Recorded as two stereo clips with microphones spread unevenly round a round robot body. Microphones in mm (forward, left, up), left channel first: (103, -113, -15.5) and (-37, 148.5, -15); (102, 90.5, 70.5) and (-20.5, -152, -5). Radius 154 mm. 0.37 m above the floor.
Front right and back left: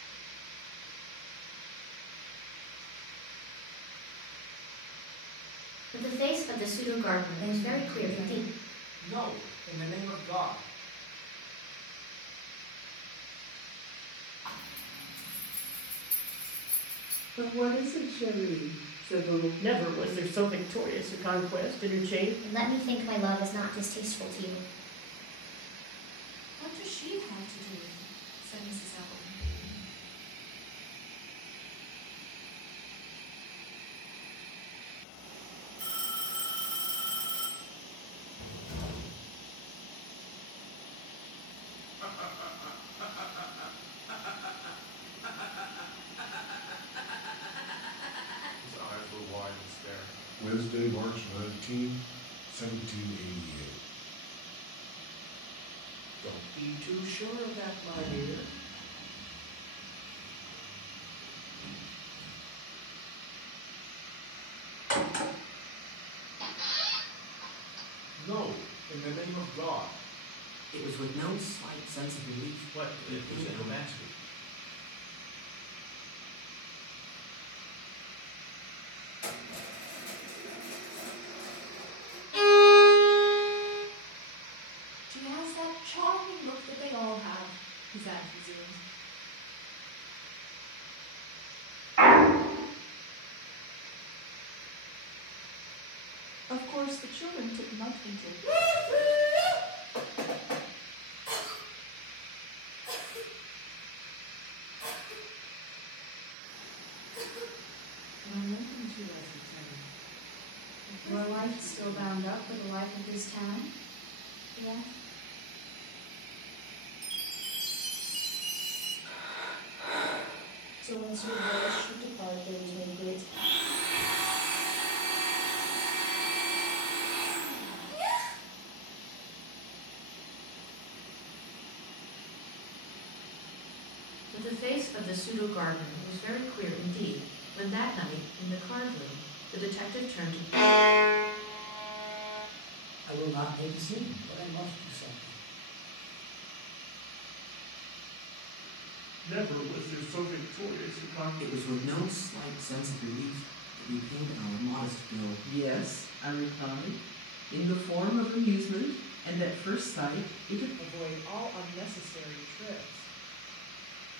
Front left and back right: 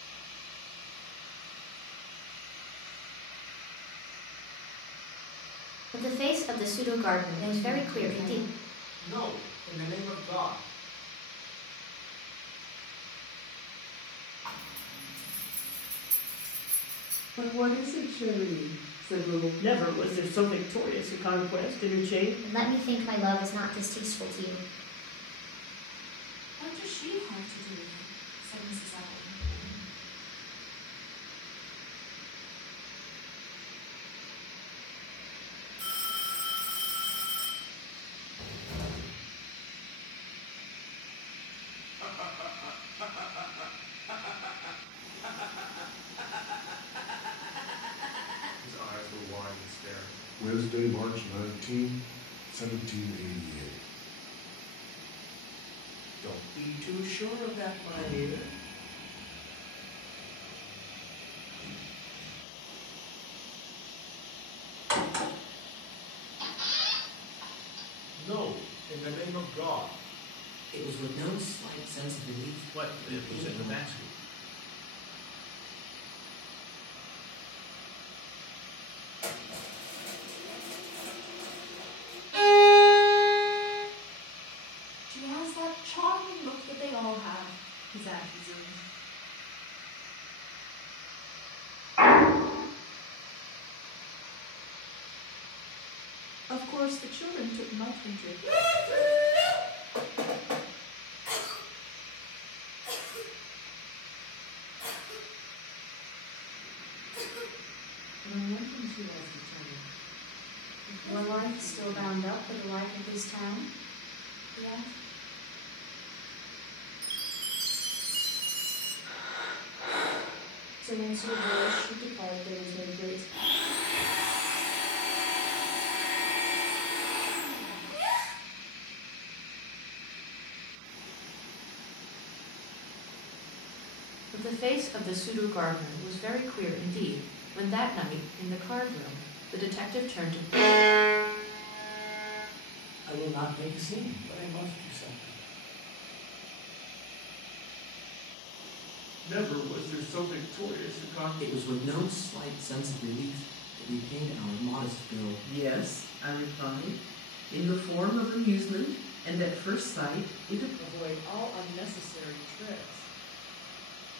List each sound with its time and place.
5.9 s a woman speaking: 60° right, 0.8 m
7.4 s a woman speaking: straight behind, 1.7 m
9.0 s a man speaking: 95° left, 1.2 m
14.4 s a zipper: 135° right, 1.1 m
17.4 s a woman speaking: 105° left, 0.8 m
19.6 s a man speaking: 45° left, 1.0 m
22.4 s a woman speaking: 170° right, 1.0 m
26.6 s a woman speaking: 160° left, 1.9 m
29.4 s a splash: 35° right, 1.1 m
35.8 s a phone ringing: 165° right, 1.1 m
38.4 s a cupboard door: 30° right, 0.6 m
42.0 s laughter: 95° right, 1.1 m
48.6 s a man speaking: 120° right, 0.8 m
50.4 s a man speaking: 30° right, 0.8 m
56.2 s a man speaking: 105° left, 0.8 m
57.9 s a sliding door: 115° right, 1.8 m
64.9 s a crack: 125° right, 1.7 m
66.4 s a squeak: 155° right, 1.2 m
68.2 s a man speaking: 135° right, 1.1 m
70.7 s a man speaking: 130° right, 1.8 m
72.7 s a man speaking: 115° right, 0.8 m
79.2 s keys jangling: 60° right, 1.2 m
82.3 s a violin: 95° right, 0.7 m
85.1 s a woman speaking: 115° left, 1.2 m
92.0 s a clunk: 175° left, 0.9 m
96.5 s a woman speaking: 60° left, 0.9 m
98.4 s a scream: 145° right, 1.9 m
99.9 s knocking: 135° right, 1.6 m
101.2 s a cough: 115° right, 1.4 m
108.2 s a woman speaking: 155° left, 1.2 m
111.0 s a woman speaking: 25° right, 1.0 m
117.0 s a chime: 150° right, 0.5 m
119.0 s breathing: 60° right, 1.3 m
120.8 s a woman speaking: 85° right, 1.1 m
123.3 s a blender: 140° left, 1.3 m
127.9 s a gasp: 145° right, 1.9 m
134.3 s a woman speaking: 65° right, 0.8 m
140.5 s a violin: 90° right, 1.2 m
143.1 s a man speaking: 95° left, 1.2 m
149.2 s a man speaking: 100° left, 1.5 m
151.4 s a man speaking: 120° left, 1.5 m
155.4 s a woman speaking: 95° right, 1.6 m
160.8 s a woman speaking: 40° left, 1.1 m